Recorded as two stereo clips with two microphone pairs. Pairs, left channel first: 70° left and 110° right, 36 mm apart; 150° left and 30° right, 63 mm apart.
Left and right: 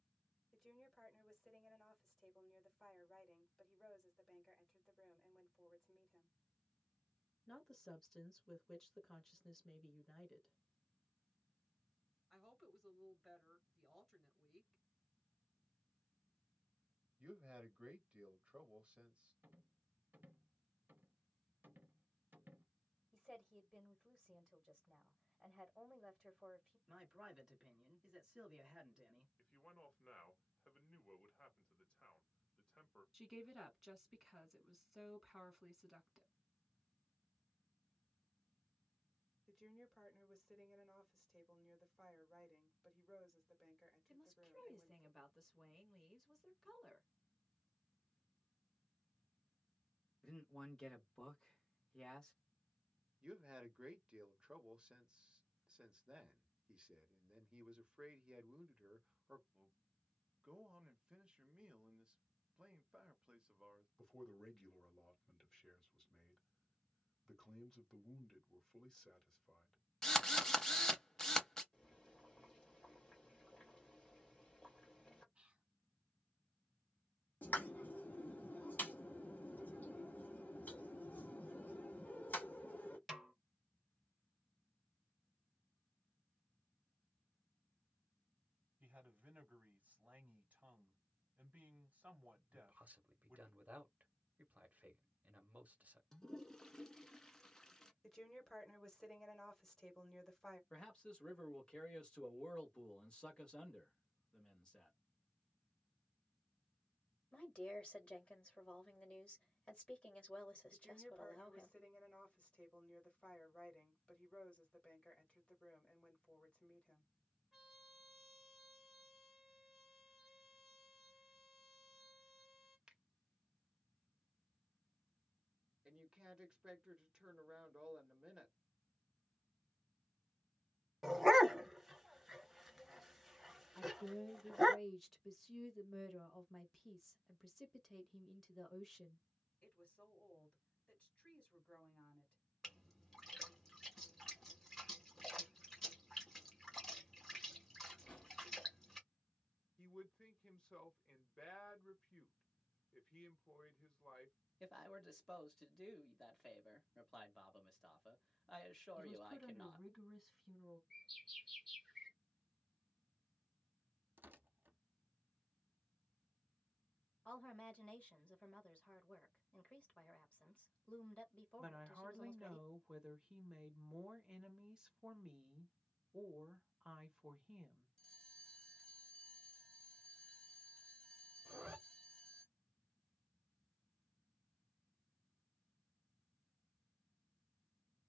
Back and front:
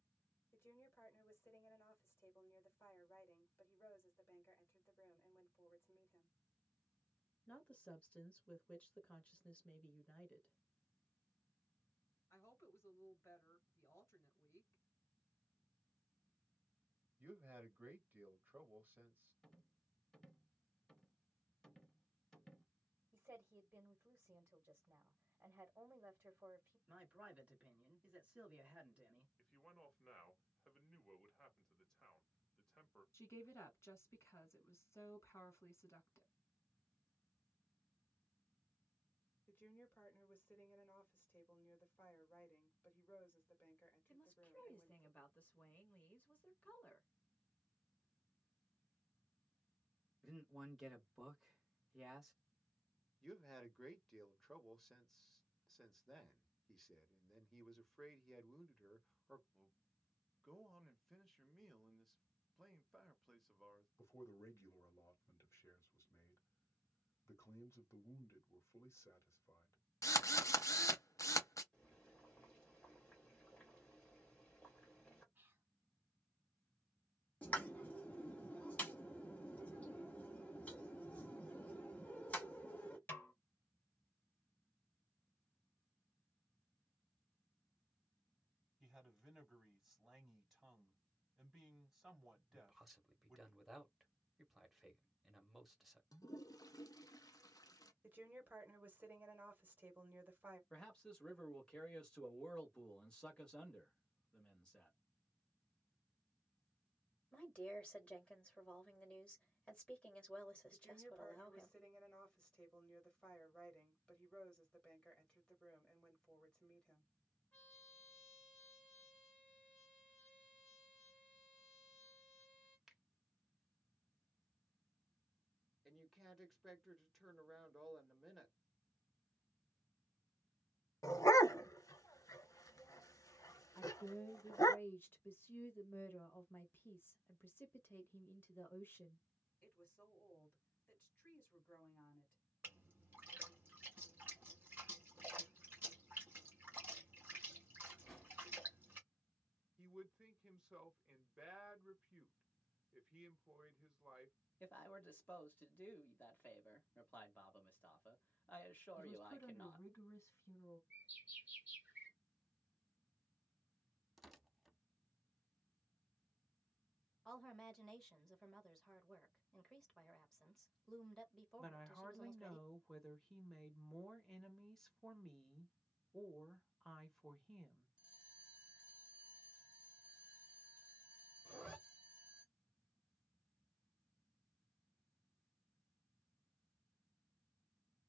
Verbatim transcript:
The junior partner was sitting at an office table near the fire writing, but he rose as the banker entered the room and went forward to meet him. Not the substance with which the consciousness may be united. I hope it was a little better the alternate week. You've had a great deal of trouble since... He said he had been with Lucy until just now, and had only left her for a few... My private opinion is that Sylvia hadn't any. If you went off now, heaven knew what would happen to the town. The temper... She gave it up just because it was so powerfully seductive. The junior partner was sitting at an office table near the fire writing, but he rose as the banker entered the room. The most curious thing about the swaying leaves was their color. Didn't one get a book? He asked. You've had a great deal of trouble since, since then, he said, and then he was afraid he had wounded her, or... Well, go on and finish your meal in this plain fireplace of ours. Before the regular allotment of shares was made, the claims of the wounded were fully satisfied. He had a vinegary, slangy tongue, and being somewhat deaf... Could possibly be done without, replied Fagin in a most deceptive... The junior partner was sitting at an office table near the fire. Perhaps this river will carry us to a whirlpool and suck us under, the men said. My dear, said Jenkins, revolving the news, and speaking as well as his chest would allow him. The junior partner was sitting at an office table near the fire writing, but he rose as the banker entered the room and went forward to meet him. And you can't expect her to turn around all in a minute. I burn with rage to pursue the murderer of my peace and precipitate him into the ocean. It was so old that trees were growing on it. He would think himself in bad repute if he employed his life. If I were disposed to do that favor, replied Baba Mustafa, I assure you I cannot. It was put under rigorous funeral. All her imaginations of her mother's hard work, increased by her absence, loomed up before her. But I hardly know whether he made more enemies for me or I for him.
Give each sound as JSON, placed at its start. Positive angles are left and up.
{"t": 0.5, "sound": "a woman speaking", "azimuth_deg": 140, "distance_m": 1.5}
{"t": 7.5, "sound": "a woman speaking", "azimuth_deg": 125, "distance_m": 0.9}
{"t": 12.3, "sound": "a woman speaking", "azimuth_deg": 145, "distance_m": 1.8}
{"t": 17.2, "sound": "a man speaking", "azimuth_deg": -75, "distance_m": 1.1}
{"t": 19.4, "sound": "a rattle", "azimuth_deg": -130, "distance_m": 0.8}
{"t": 23.1, "sound": "a woman speaking", "azimuth_deg": -15, "distance_m": 1.6}
{"t": 26.9, "sound": "a man speaking", "azimuth_deg": -60, "distance_m": 1.6}
{"t": 29.4, "sound": "a man speaking", "azimuth_deg": 80, "distance_m": 1.1}
{"t": 33.1, "sound": "a woman speaking", "azimuth_deg": 155, "distance_m": 1.8}
{"t": 39.5, "sound": "a woman speaking", "azimuth_deg": 145, "distance_m": 1.6}
{"t": 44.1, "sound": "a woman speaking", "azimuth_deg": 140, "distance_m": 1.0}
{"t": 50.2, "sound": "a man speaking", "azimuth_deg": 65, "distance_m": 1.0}
{"t": 53.2, "sound": "a man speaking", "azimuth_deg": -135, "distance_m": 1.0}
{"t": 59.5, "sound": "a man speaking", "azimuth_deg": -130, "distance_m": 0.8}
{"t": 64.0, "sound": "a man speaking", "azimuth_deg": 130, "distance_m": 1.3}
{"t": 70.0, "sound": "a drill", "azimuth_deg": 135, "distance_m": 0.8}
{"t": 71.7, "sound": "boiling", "azimuth_deg": 100, "distance_m": 1.6}
{"t": 75.3, "sound": "whispering", "azimuth_deg": -70, "distance_m": 1.1}
{"t": 77.4, "sound": "a pop", "azimuth_deg": 90, "distance_m": 0.9}
{"t": 83.1, "sound": "a snare drum", "azimuth_deg": 160, "distance_m": 1.2}
{"t": 88.8, "sound": "a man speaking", "azimuth_deg": -105, "distance_m": 1.4}
{"t": 92.5, "sound": "a man speaking", "azimuth_deg": -120, "distance_m": 1.1}
{"t": 96.1, "sound": "a toilet flushing", "azimuth_deg": 140, "distance_m": 0.6}
{"t": 98.0, "sound": "a woman speaking", "azimuth_deg": 0, "distance_m": 1.3}
{"t": 100.7, "sound": "a man speaking", "azimuth_deg": 90, "distance_m": 1.2}
{"t": 107.3, "sound": "a woman speaking", "azimuth_deg": 90, "distance_m": 1.7}
{"t": 110.7, "sound": "a woman speaking", "azimuth_deg": 85, "distance_m": 1.6}
{"t": 117.5, "sound": "a trumpet", "azimuth_deg": 155, "distance_m": 1.5}
{"t": 122.9, "sound": "a finger snap", "azimuth_deg": -100, "distance_m": 1.0}
{"t": 125.8, "sound": "a woman speaking", "azimuth_deg": -125, "distance_m": 1.1}
{"t": 131.0, "sound": "a dog barking", "azimuth_deg": 160, "distance_m": 0.6}
{"t": 133.8, "sound": "a woman speaking", "azimuth_deg": 150, "distance_m": 0.9}
{"t": 139.6, "sound": "a woman speaking", "azimuth_deg": 100, "distance_m": 1.8}
{"t": 142.6, "sound": "a splash", "azimuth_deg": 0, "distance_m": 1.6}
{"t": 148.0, "sound": "a whoosh", "azimuth_deg": 70, "distance_m": 1.7}
{"t": 149.8, "sound": "a man speaking", "azimuth_deg": 40, "distance_m": 1.0}
{"t": 154.6, "sound": "a man speaking", "azimuth_deg": 130, "distance_m": 1.3}
{"t": 159.0, "sound": "a woman speaking", "azimuth_deg": 150, "distance_m": 1.9}
{"t": 160.9, "sound": "a bird", "azimuth_deg": -5, "distance_m": 1.4}
{"t": 164.2, "sound": "tearing paper", "azimuth_deg": -120, "distance_m": 0.7}
{"t": 167.2, "sound": "a woman speaking", "azimuth_deg": 75, "distance_m": 1.2}
{"t": 171.6, "sound": "a woman speaking", "azimuth_deg": -140, "distance_m": 1.0}
{"t": 178.0, "sound": "a bell", "azimuth_deg": 25, "distance_m": 1.5}
{"t": 181.4, "sound": "a zipper", "azimuth_deg": -140, "distance_m": 1.1}